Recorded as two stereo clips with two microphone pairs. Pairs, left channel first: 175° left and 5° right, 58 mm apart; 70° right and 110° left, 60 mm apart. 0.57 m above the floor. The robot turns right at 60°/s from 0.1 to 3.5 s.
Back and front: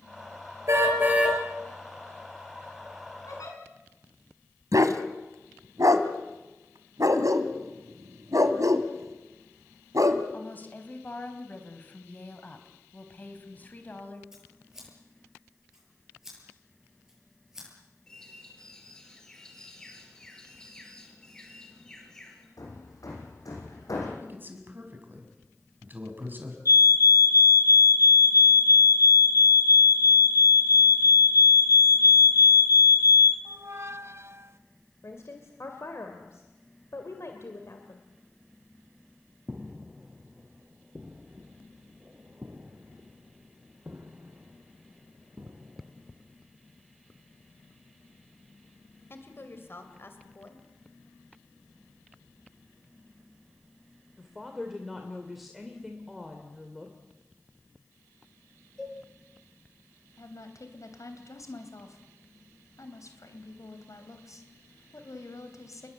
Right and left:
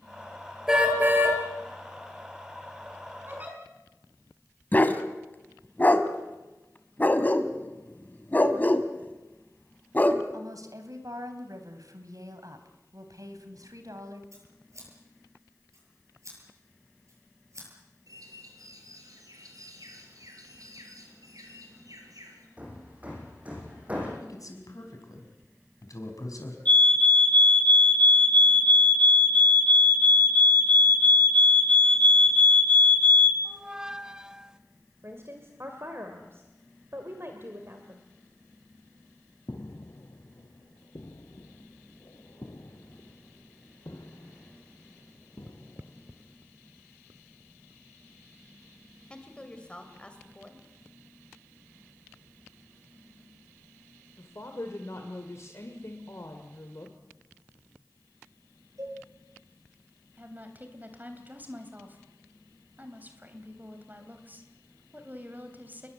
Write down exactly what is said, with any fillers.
Almost every bar on the river from Yale up will pay from three dollars. Until it puts a For instance, our firearms, but we might do without them. Can't you go yourself? Asked the boy. The father did not notice anything odd in her look. I have not taken the time to dress myself. I must frighten people with my looks. What will your relatives say?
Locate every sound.
0.7 s a car horn: 30° left, 4.5 m; by 1.4 s 70° left, 4.5 m
3.3 s a giggle: 160° left, 7.5 m; by 3.6 s 175° left, 7.5 m
4.7 s a dog barking: 10° right, 1.8 m
10.3 s a woman speaking: 115° left, 3 m
14.3 s scissors: 75° left, 9 m
18.1 s a bird: 95° left, 5 m
22.6 s hammering: 175° left, 7.5 m
24.2 s a man speaking: 60° right, 5.5 m
26.6 s a fire alarm: 5° right, 3 m
33.5 s a squeak: 30° left, 0.7 m
35.0 s a woman speaking: 150° left, 2.5 m
39.5 s footsteps: 85° right, 1.2 m; by 46.4 s 60° right, 5 m
45.5 s footsteps: 5° right, 0.5 m; by 50.1 s 110° left, 6.5 m
49.1 s a woman speaking: 145° right, 2.5 m
54.2 s a woman speaking: 90° right, 2.5 m
58.8 s a cowbell: 90° left, 9.5 m
60.2 s a woman speaking: 170° left, 3.5 m